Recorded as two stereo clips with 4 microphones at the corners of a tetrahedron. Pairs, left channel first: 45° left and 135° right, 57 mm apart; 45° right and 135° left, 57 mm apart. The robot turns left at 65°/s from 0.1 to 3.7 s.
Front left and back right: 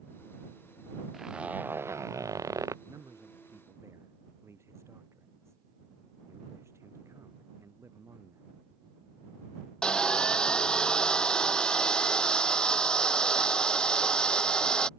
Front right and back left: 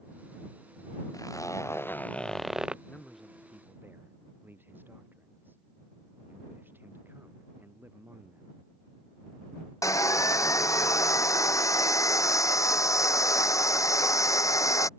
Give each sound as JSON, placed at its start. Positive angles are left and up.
{"t": 1.1, "sound": "a zipper", "azimuth_deg": -50}
{"t": 2.9, "sound": "a man speaking", "azimuth_deg": -115}
{"t": 9.8, "sound": "sawing", "azimuth_deg": -30}